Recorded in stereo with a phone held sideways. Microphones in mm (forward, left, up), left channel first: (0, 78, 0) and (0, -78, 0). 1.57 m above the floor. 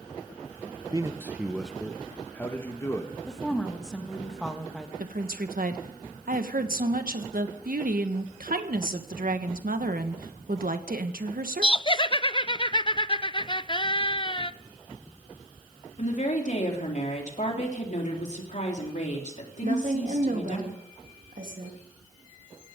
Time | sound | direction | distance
0.9 | a man speaking | 25° right (ahead or behind) | 0.8 m
3.3 | a woman speaking | 5° left (ahead or behind) | 1.7 m
5.0 | a woman speaking | 75° right (ahead or behind) | 1.3 m
11.6 | laughter | 35° left (ahead or behind) | 0.5 m
16.0 | a woman speaking | 55° left (ahead or behind) | 3 m
19.6 | a woman speaking | 65° right (ahead or behind) | 3 m